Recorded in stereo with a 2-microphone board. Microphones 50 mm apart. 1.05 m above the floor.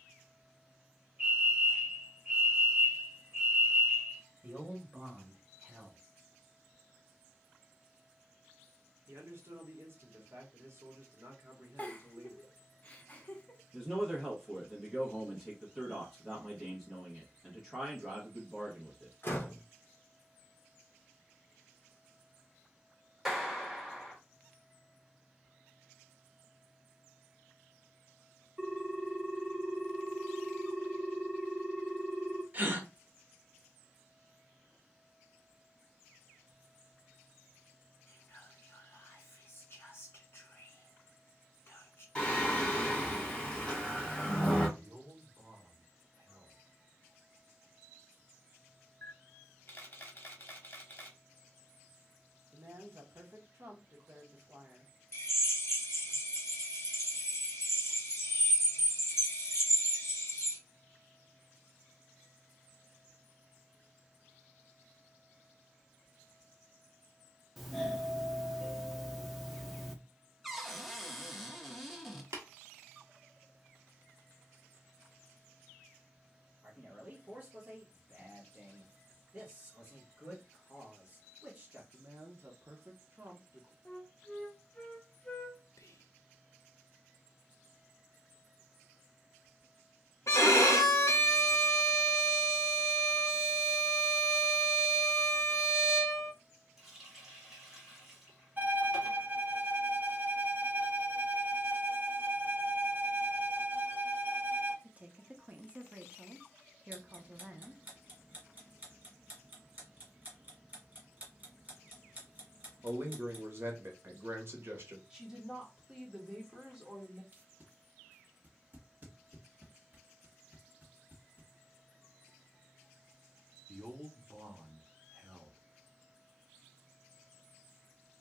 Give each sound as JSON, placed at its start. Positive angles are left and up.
{"t": 1.2, "sound": "a fire alarm", "side_deg": -30, "distance_m": 1.8}
{"t": 4.4, "sound": "a man speaking", "side_deg": -20, "distance_m": 0.9}
{"t": 9.1, "sound": "a man speaking", "side_deg": -50, "distance_m": 1.2}
{"t": 11.8, "sound": "a giggle", "side_deg": 25, "distance_m": 0.6}
{"t": 13.7, "sound": "a man speaking", "side_deg": -5, "distance_m": 0.9}
{"t": 19.2, "sound": "a door slam", "side_deg": 40, "distance_m": 0.8}
{"t": 23.2, "sound": "a clap", "side_deg": -5, "distance_m": 1.4}
{"t": 28.6, "sound": "a ringtone", "side_deg": -25, "distance_m": 0.7}
{"t": 32.5, "sound": "a gasp", "side_deg": -35, "distance_m": 0.8}
{"t": 38.1, "sound": "whispering", "side_deg": 45, "distance_m": 1.5}
{"t": 42.1, "sound": "singing", "side_deg": 15, "distance_m": 1.6}
{"t": 44.8, "sound": "a man speaking", "side_deg": -60, "distance_m": 1.2}
{"t": 49.0, "sound": "a camera shutter", "side_deg": 45, "distance_m": 0.7}
{"t": 52.5, "sound": "a man speaking", "side_deg": -40, "distance_m": 1.0}
{"t": 55.1, "sound": "a drill", "side_deg": 55, "distance_m": 1.0}
{"t": 67.6, "sound": "a doorbell", "side_deg": 0, "distance_m": 0.7}
{"t": 70.4, "sound": "a cupboard door", "side_deg": -5, "distance_m": 0.6}
{"t": 72.3, "sound": "tapping", "side_deg": -65, "distance_m": 0.8}
{"t": 76.6, "sound": "a man speaking", "side_deg": -20, "distance_m": 1.3}
{"t": 81.9, "sound": "a man speaking", "side_deg": -40, "distance_m": 0.6}
{"t": 83.8, "sound": "a flute", "side_deg": 15, "distance_m": 0.6}
{"t": 85.8, "sound": "whispering", "side_deg": 75, "distance_m": 0.6}
{"t": 90.3, "sound": "a violin", "side_deg": 70, "distance_m": 0.7}
{"t": 96.8, "sound": "a running tap", "side_deg": -5, "distance_m": 1.3}
{"t": 98.6, "sound": "a violin", "side_deg": -35, "distance_m": 0.9}
{"t": 104.8, "sound": "a woman speaking", "side_deg": -25, "distance_m": 0.6}
{"t": 106.9, "sound": "ticking", "side_deg": -35, "distance_m": 1.6}
{"t": 112.8, "sound": "a man speaking", "side_deg": -45, "distance_m": 0.9}
{"t": 115.1, "sound": "a woman speaking", "side_deg": -10, "distance_m": 1.4}
{"t": 117.3, "sound": "tape being pulled", "side_deg": -35, "distance_m": 1.4}
{"t": 123.7, "sound": "a man speaking", "side_deg": -15, "distance_m": 0.7}